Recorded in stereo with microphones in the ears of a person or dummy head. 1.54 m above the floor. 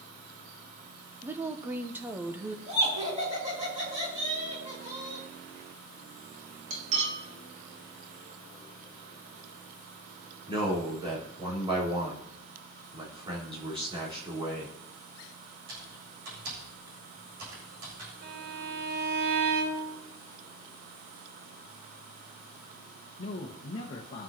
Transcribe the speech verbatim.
Little green toad who... Know that one by one, my friends were snatched away. No, never found.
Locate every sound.
1.2 s a woman speaking: 15° right (ahead or behind), 0.9 m
2.7 s laughter: 40° right (ahead or behind), 7.5 m
6.7 s cutlery clinking: 45° right (ahead or behind), 1.6 m
10.5 s a man speaking: 35° right (ahead or behind), 4 m
15.7 s typing on a keyboard: 65° right (ahead or behind), 8 m
18.2 s a violin: 80° right, 5.5 m
23.2 s a man speaking: 40° left (ahead or behind), 1.5 m